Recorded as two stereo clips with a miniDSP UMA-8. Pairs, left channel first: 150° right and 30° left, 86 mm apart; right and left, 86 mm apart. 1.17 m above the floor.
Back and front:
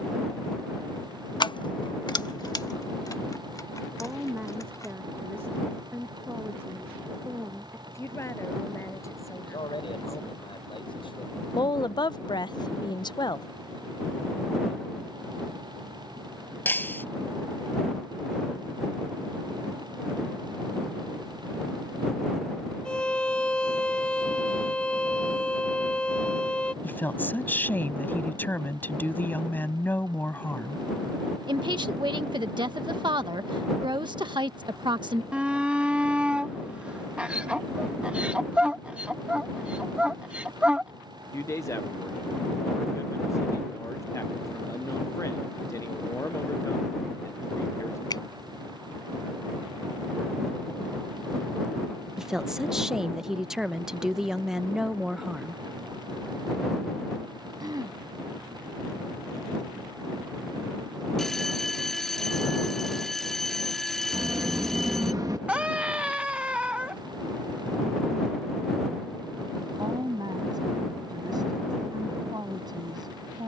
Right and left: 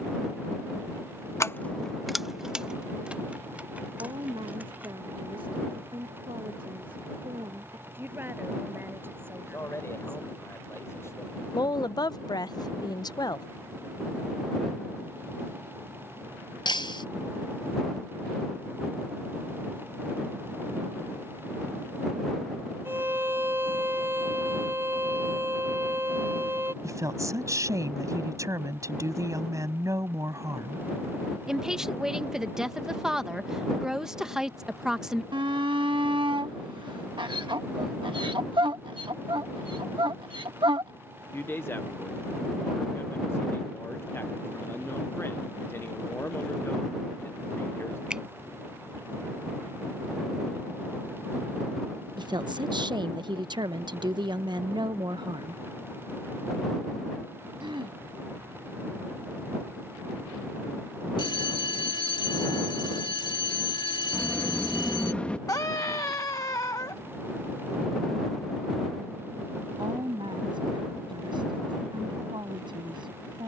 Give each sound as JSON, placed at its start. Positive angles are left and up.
{"t": 1.4, "sound": "keys jangling", "azimuth_deg": -140}
{"t": 4.0, "sound": "a woman speaking", "azimuth_deg": 95}
{"t": 7.9, "sound": "a woman speaking", "azimuth_deg": 155}
{"t": 9.4, "sound": "a man speaking", "azimuth_deg": -150}
{"t": 11.5, "sound": "a woman speaking", "azimuth_deg": -120}
{"t": 16.6, "sound": "breaking glass", "azimuth_deg": -85}
{"t": 22.9, "sound": "a violin", "azimuth_deg": 140}
{"t": 26.8, "sound": "a woman speaking", "azimuth_deg": 140}
{"t": 31.5, "sound": "a woman speaking", "azimuth_deg": 10}
{"t": 35.3, "sound": "a shout", "azimuth_deg": 110}
{"t": 41.3, "sound": "a man speaking", "azimuth_deg": -130}
{"t": 48.1, "sound": "a finger snap", "azimuth_deg": 170}
{"t": 52.2, "sound": "a woman speaking", "azimuth_deg": 115}
{"t": 57.6, "sound": "throat clearing", "azimuth_deg": 70}
{"t": 61.2, "sound": "a bell", "azimuth_deg": -65}
{"t": 64.1, "sound": "a sliding door", "azimuth_deg": -15}
{"t": 65.5, "sound": "a scream", "azimuth_deg": -45}
{"t": 69.8, "sound": "a woman speaking", "azimuth_deg": 70}